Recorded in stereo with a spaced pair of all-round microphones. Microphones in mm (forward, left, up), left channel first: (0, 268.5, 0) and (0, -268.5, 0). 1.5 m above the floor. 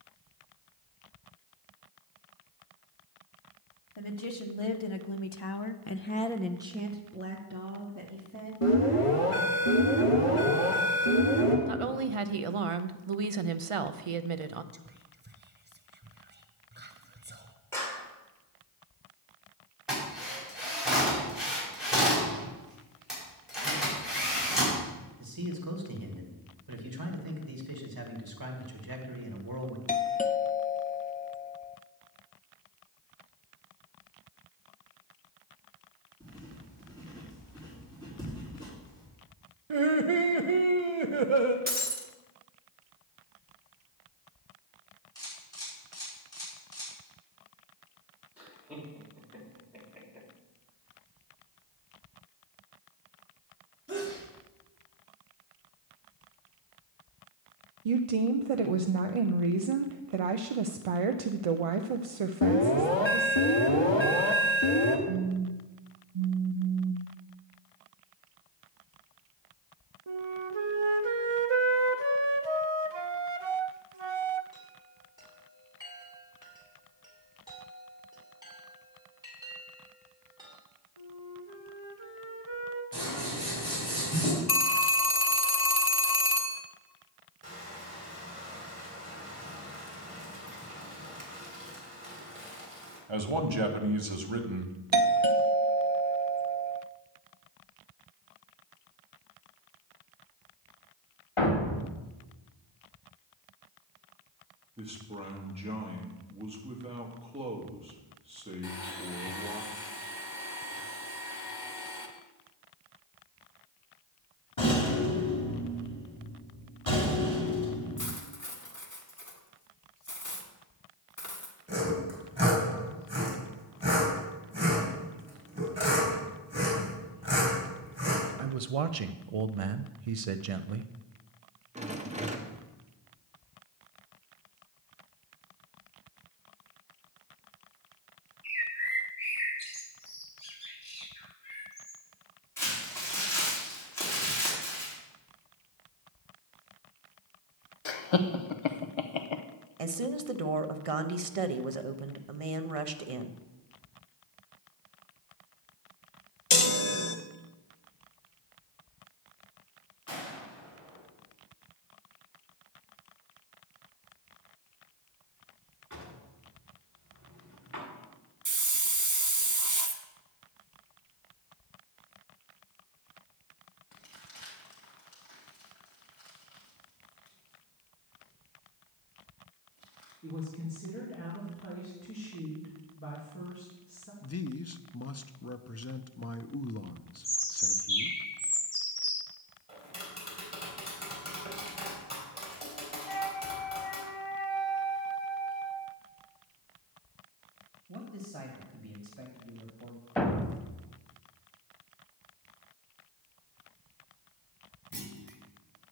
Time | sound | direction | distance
4.0 | a woman speaking | 60° left (ahead or behind) | 1.3 m
8.6 | an alarm | 70° left (ahead or behind) | 2 m
11.7 | a woman speaking | 70° right (ahead or behind) | 0.6 m
14.7 | whispering | 20° right (ahead or behind) | 0.8 m
17.7 | a clap | 5° left (ahead or behind) | 3.5 m
19.9 | a drill | centre (ahead or behind) | 5.5 m
25.2 | a man speaking | 40° right (ahead or behind) | 1.7 m
29.9 | a doorbell | 15° left (ahead or behind) | 0.5 m
36.2 | writing | 10° left (ahead or behind) | 4.5 m
39.7 | laughter | 60° right (ahead or behind) | 0.6 m
41.7 | breaking glass | 15° right (ahead or behind) | 1.0 m
45.1 | a camera shutter | 5° left (ahead or behind) | 5.5 m
48.4 | laughter | 5° right (ahead or behind) | 4 m
53.9 | a sneeze | 15° right (ahead or behind) | 3.5 m
57.9 | a woman speaking | 75° right (ahead or behind) | 0.6 m
62.4 | an alarm | 55° left (ahead or behind) | 1.1 m
65.1 | a phone buzzing | 70° right (ahead or behind) | 0.6 m
70.1 | a flute | 55° right (ahead or behind) | 0.6 m
74.5 | a chime | 10° right (ahead or behind) | 3 m
81.0 | a flute | 55° right (ahead or behind) | 1.3 m
82.9 | scissors | 10° left (ahead or behind) | 5.5 m
84.5 | a phone ringing | 45° left (ahead or behind) | 0.7 m
87.4 | crushing | 15° right (ahead or behind) | 3.5 m
93.1 | a man speaking | 60° right (ahead or behind) | 1.1 m
94.9 | a doorbell | 55° right (ahead or behind) | 0.8 m
101.4 | a thud | 65° left (ahead or behind) | 2.5 m
104.8 | a man speaking | 10° right (ahead or behind) | 1.9 m
108.6 | a blender | 45° left (ahead or behind) | 1.5 m
114.6 | a rattle | 85° left | 3 m
118.0 | cutlery clinking | 35° left (ahead or behind) | 1.4 m
121.7 | sawing | 10° right (ahead or behind) | 4 m
128.4 | a man speaking | 85° right | 0.5 m
131.8 | a rattle | 15° right (ahead or behind) | 0.7 m
138.4 | a bird | 10° left (ahead or behind) | 2.5 m
142.6 | crumpling | 5° left (ahead or behind) | 4 m
147.8 | laughter | 60° left (ahead or behind) | 0.6 m
149.8 | a woman speaking | 90° right | 0.8 m
156.5 | a chime | 70° left (ahead or behind) | 0.7 m
160.1 | a gunshot | 10° left (ahead or behind) | 6 m
165.9 | a drawer | 30° right (ahead or behind) | 1.8 m
168.4 | a hiss | 35° right (ahead or behind) | 0.7 m
173.9 | crumpling | 60° left (ahead or behind) | 3 m
180.2 | a woman speaking | 25° left (ahead or behind) | 2 m
184.2 | a man speaking | 30° left (ahead or behind) | 0.5 m
187.2 | a bird | 35° left (ahead or behind) | 4 m
189.7 | tapping | 10° right (ahead or behind) | 3 m
193.1 | a flute | 20° left (ahead or behind) | 1.7 m
197.9 | a man speaking | 50° right (ahead or behind) | 1.6 m
200.2 | a thud | 5° left (ahead or behind) | 1.1 m
204.9 | a clunk | 20° right (ahead or behind) | 1.6 m